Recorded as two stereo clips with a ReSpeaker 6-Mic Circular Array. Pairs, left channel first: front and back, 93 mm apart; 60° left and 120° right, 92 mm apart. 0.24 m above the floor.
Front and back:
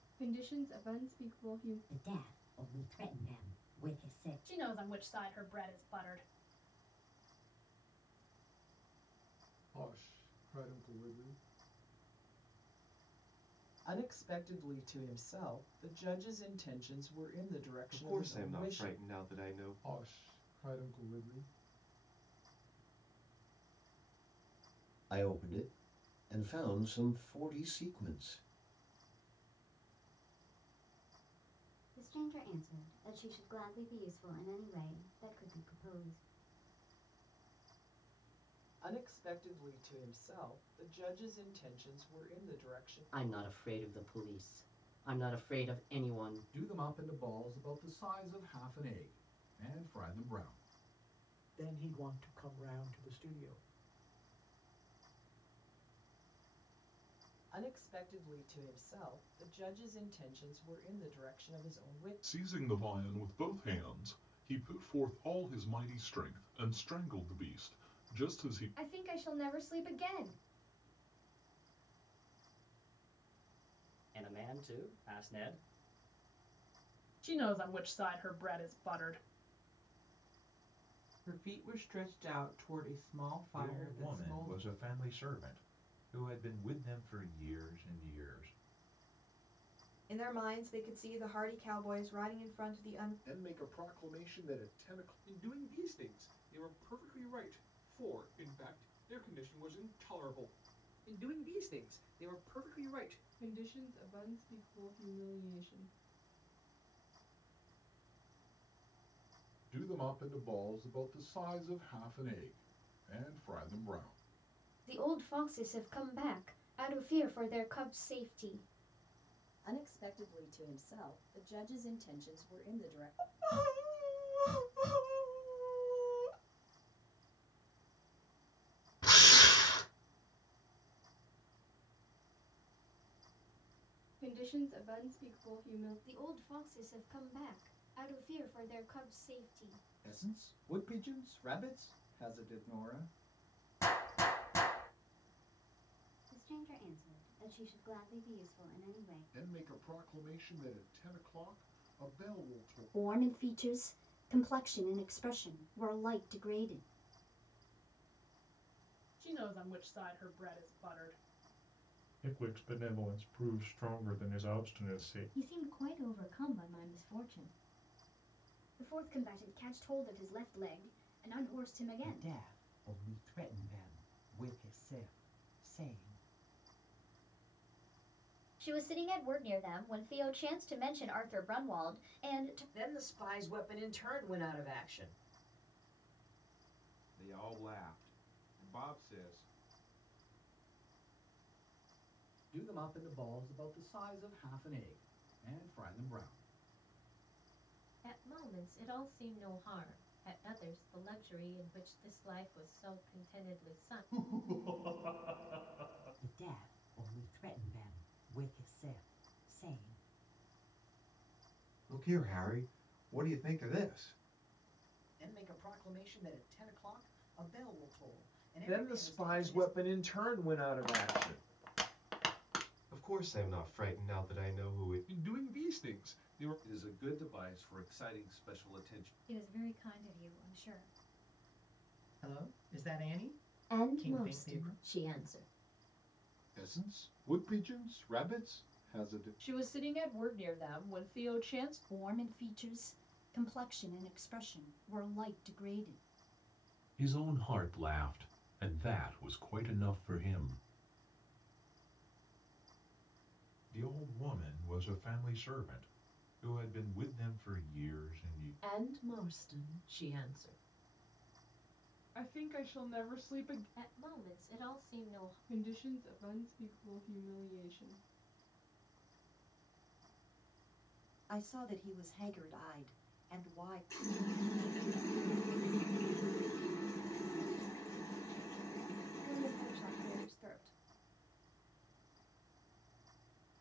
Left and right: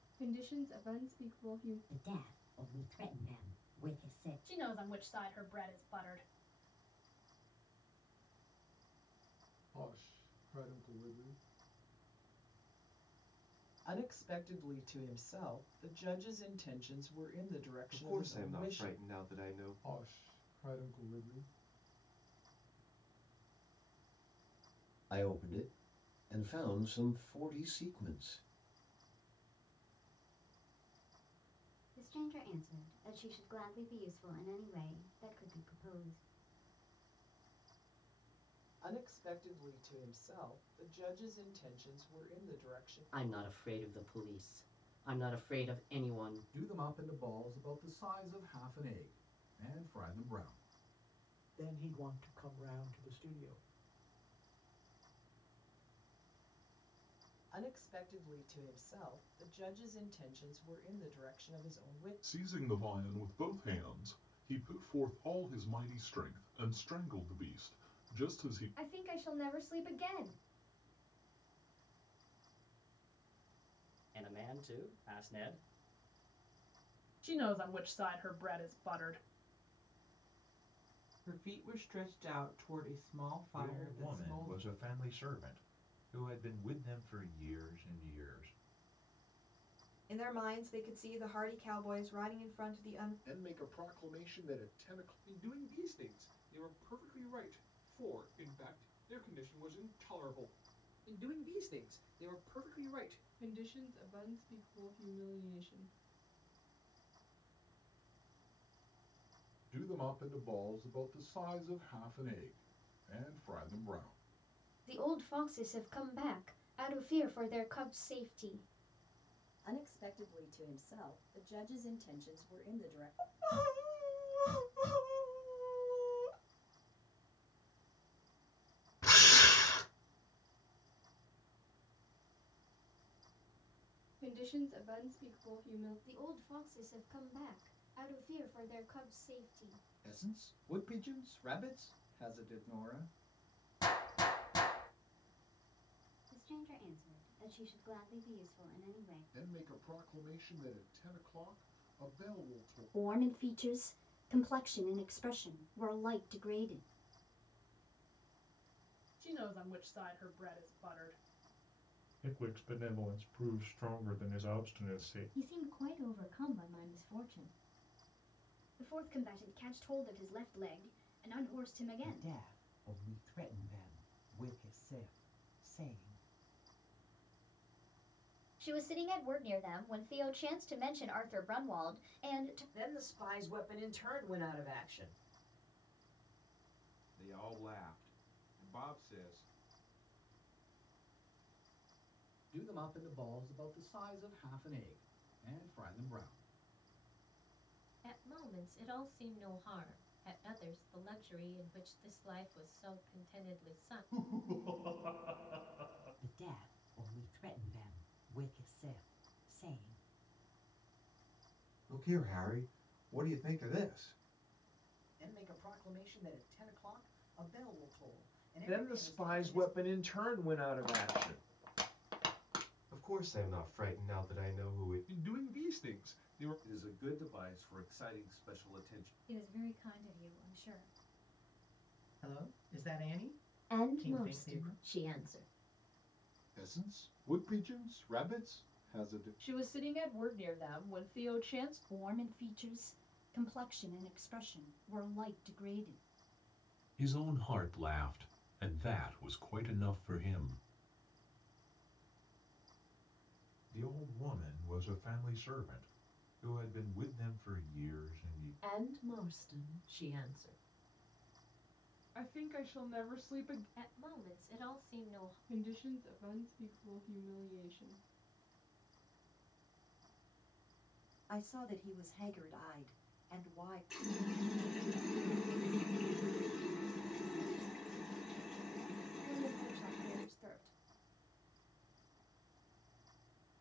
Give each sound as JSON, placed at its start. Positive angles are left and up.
{"t": 0.2, "sound": "a woman speaking", "azimuth_deg": -125, "distance_m": 1.7}
{"t": 1.9, "sound": "a woman speaking", "azimuth_deg": -85, "distance_m": 1.9}
{"t": 4.5, "sound": "a woman speaking", "azimuth_deg": 40, "distance_m": 1.6}
{"t": 9.7, "sound": "a man speaking", "azimuth_deg": -130, "distance_m": 2.0}
{"t": 13.8, "sound": "a woman speaking", "azimuth_deg": 20, "distance_m": 1.6}
{"t": 17.9, "sound": "a man speaking", "azimuth_deg": -120, "distance_m": 1.2}
{"t": 19.8, "sound": "a man speaking", "azimuth_deg": 95, "distance_m": 1.3}
{"t": 25.1, "sound": "a man speaking", "azimuth_deg": 80, "distance_m": 1.5}
{"t": 32.0, "sound": "a woman speaking", "azimuth_deg": 0, "distance_m": 1.3}
{"t": 38.8, "sound": "a woman speaking", "azimuth_deg": -110, "distance_m": 2.0}
{"t": 43.1, "sound": "a woman speaking", "azimuth_deg": -55, "distance_m": 1.6}
{"t": 46.5, "sound": "a man speaking", "azimuth_deg": -75, "distance_m": 1.9}
{"t": 51.6, "sound": "a man speaking", "azimuth_deg": -90, "distance_m": 2.0}
{"t": 57.5, "sound": "a woman speaking", "azimuth_deg": 125, "distance_m": 1.5}
{"t": 62.2, "sound": "a man speaking", "azimuth_deg": -95, "distance_m": 2.0}
{"t": 68.8, "sound": "a woman speaking", "azimuth_deg": 85, "distance_m": 1.3}
{"t": 74.1, "sound": "a man speaking", "azimuth_deg": -125, "distance_m": 1.1}
{"t": 77.2, "sound": "a woman speaking", "azimuth_deg": -75, "distance_m": 1.1}
{"t": 81.3, "sound": "a woman speaking", "azimuth_deg": -135, "distance_m": 1.2}
{"t": 83.5, "sound": "a man speaking", "azimuth_deg": -145, "distance_m": 1.0}
{"t": 90.1, "sound": "a woman speaking", "azimuth_deg": -155, "distance_m": 0.9}
{"t": 93.2, "sound": "a man speaking", "azimuth_deg": 20, "distance_m": 1.4}
{"t": 95.3, "sound": "a man speaking", "azimuth_deg": -125, "distance_m": 2.0}
{"t": 101.1, "sound": "a man speaking", "azimuth_deg": -115, "distance_m": 1.9}
{"t": 103.4, "sound": "a woman speaking", "azimuth_deg": -35, "distance_m": 1.4}
{"t": 109.7, "sound": "a man speaking", "azimuth_deg": -120, "distance_m": 1.3}
{"t": 114.9, "sound": "a woman speaking", "azimuth_deg": -165, "distance_m": 0.9}
{"t": 119.6, "sound": "a woman speaking", "azimuth_deg": 25, "distance_m": 1.3}
{"t": 123.2, "sound": "crying", "azimuth_deg": 80, "distance_m": 1.6}
{"t": 129.0, "sound": "a drill", "azimuth_deg": 20, "distance_m": 1.5}
{"t": 134.2, "sound": "a woman speaking", "azimuth_deg": -120, "distance_m": 1.1}
{"t": 136.1, "sound": "a woman speaking", "azimuth_deg": -95, "distance_m": 2.5}
{"t": 140.0, "sound": "a man speaking", "azimuth_deg": 5, "distance_m": 1.0}
{"t": 143.8, "sound": "a gunshot", "azimuth_deg": 45, "distance_m": 0.8}
{"t": 146.3, "sound": "a woman speaking", "azimuth_deg": -50, "distance_m": 1.6}
{"t": 149.3, "sound": "a man speaking", "azimuth_deg": -105, "distance_m": 2.0}
{"t": 152.9, "sound": "a woman speaking", "azimuth_deg": 20, "distance_m": 1.3}
{"t": 159.2, "sound": "a woman speaking", "azimuth_deg": -150, "distance_m": 1.2}
{"t": 162.2, "sound": "a man speaking", "azimuth_deg": -125, "distance_m": 1.0}
{"t": 165.3, "sound": "a woman speaking", "azimuth_deg": -70, "distance_m": 2.0}
{"t": 168.8, "sound": "a woman speaking", "azimuth_deg": 10, "distance_m": 1.5}
{"t": 172.0, "sound": "a woman speaking", "azimuth_deg": 80, "distance_m": 1.3}
{"t": 178.6, "sound": "a woman speaking", "azimuth_deg": -145, "distance_m": 0.9}
{"t": 182.7, "sound": "a woman speaking", "azimuth_deg": -85, "distance_m": 2.0}
{"t": 187.2, "sound": "a man speaking", "azimuth_deg": 40, "distance_m": 1.7}
{"t": 192.5, "sound": "a man speaking", "azimuth_deg": -60, "distance_m": 1.7}
{"t": 198.0, "sound": "a woman speaking", "azimuth_deg": -30, "distance_m": 1.4}
{"t": 204.1, "sound": "laughter", "azimuth_deg": -145, "distance_m": 1.2}
{"t": 206.2, "sound": "a woman speaking", "azimuth_deg": -45, "distance_m": 1.9}
{"t": 211.9, "sound": "a man speaking", "azimuth_deg": -105, "distance_m": 1.6}
{"t": 215.2, "sound": "a man speaking", "azimuth_deg": -80, "distance_m": 2.0}
{"t": 218.7, "sound": "a woman speaking", "azimuth_deg": 5, "distance_m": 1.2}
{"t": 220.8, "sound": "crushing", "azimuth_deg": -90, "distance_m": 0.6}
{"t": 222.9, "sound": "a man speaking", "azimuth_deg": -80, "distance_m": 2.0}
{"t": 225.1, "sound": "a man speaking", "azimuth_deg": 110, "distance_m": 1.3}
{"t": 226.6, "sound": "a man speaking", "azimuth_deg": -100, "distance_m": 1.8}
{"t": 229.3, "sound": "a woman speaking", "azimuth_deg": -75, "distance_m": 2.0}
{"t": 232.2, "sound": "a man speaking", "azimuth_deg": 105, "distance_m": 1.7}
{"t": 233.7, "sound": "a woman speaking", "azimuth_deg": 10, "distance_m": 1.1}
{"t": 236.6, "sound": "a man speaking", "azimuth_deg": -115, "distance_m": 1.5}
{"t": 239.4, "sound": "a woman speaking", "azimuth_deg": 70, "distance_m": 1.1}
{"t": 241.9, "sound": "a woman speaking", "azimuth_deg": -75, "distance_m": 1.0}
{"t": 247.0, "sound": "a man speaking", "azimuth_deg": 145, "distance_m": 0.9}
{"t": 253.7, "sound": "a man speaking", "azimuth_deg": -100, "distance_m": 2.5}
{"t": 258.6, "sound": "a woman speaking", "azimuth_deg": -70, "distance_m": 1.9}
{"t": 262.1, "sound": "a woman speaking", "azimuth_deg": -55, "distance_m": 1.0}
{"t": 263.8, "sound": "a woman speaking", "azimuth_deg": 5, "distance_m": 1.3}
{"t": 265.5, "sound": "a woman speaking", "azimuth_deg": -60, "distance_m": 1.8}
{"t": 271.3, "sound": "a woman speaking", "azimuth_deg": 65, "distance_m": 1.0}
{"t": 273.9, "sound": "a running tap", "azimuth_deg": -35, "distance_m": 0.8}
{"t": 279.2, "sound": "a woman speaking", "azimuth_deg": -130, "distance_m": 1.2}